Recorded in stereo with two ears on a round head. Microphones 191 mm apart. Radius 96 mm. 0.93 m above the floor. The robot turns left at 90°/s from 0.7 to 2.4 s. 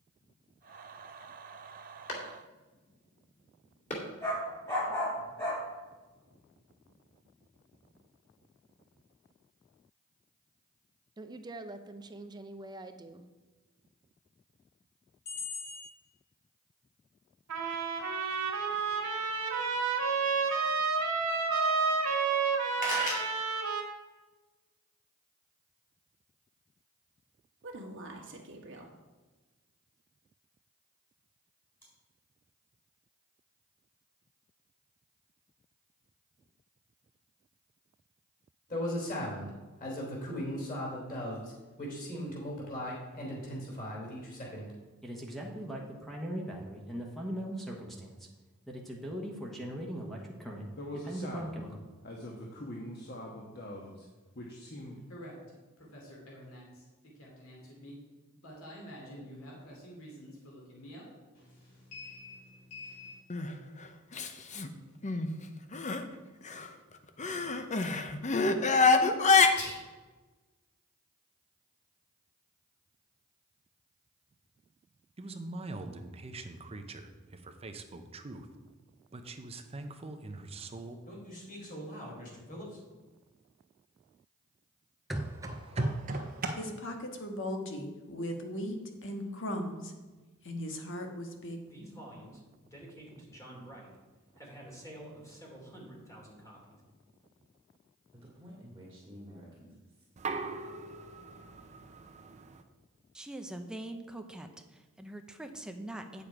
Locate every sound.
2.1 s a clap: 60° left (ahead or behind), 2.5 m; by 4.0 s 35° left (ahead or behind), 2.5 m
4.2 s a dog barking: 15° left (ahead or behind), 4.5 m
11.2 s a woman speaking: 20° right (ahead or behind), 0.5 m
15.2 s a bell: 45° left (ahead or behind), 3.5 m
17.5 s a trumpet: 85° right, 1.7 m
22.8 s a camera shutter: 40° left (ahead or behind), 3 m
27.6 s a woman speaking: 60° right (ahead or behind), 1.7 m
31.8 s chewing: 10° left (ahead or behind), 4 m
38.7 s a man speaking: 40° left (ahead or behind), 3.5 m
45.0 s a man speaking: centre (ahead or behind), 1.1 m
50.8 s a man speaking: 50° left (ahead or behind), 1.1 m
55.1 s a man speaking: 70° left (ahead or behind), 2.5 m
61.4 s a sliding door: 80° left, 3.5 m
63.3 s crying: 35° left (ahead or behind), 0.6 m
69.6 s whispering: 50° left (ahead or behind), 3 m
75.2 s a man speaking: 30° right (ahead or behind), 0.7 m
81.1 s a man speaking: 40° left (ahead or behind), 3.5 m
85.1 s running footsteps: centre (ahead or behind), 0.9 m; by 86.5 s 45° right (ahead or behind), 1.4 m
86.6 s a woman speaking: 60° left (ahead or behind), 1.4 m
91.7 s a man speaking: 15° left (ahead or behind), 2.5 m
98.1 s a man speaking: 15° right (ahead or behind), 2 m
100.2 s knocking: 35° right (ahead or behind), 0.6 m
103.2 s a woman speaking: 5° right (ahead or behind), 0.6 m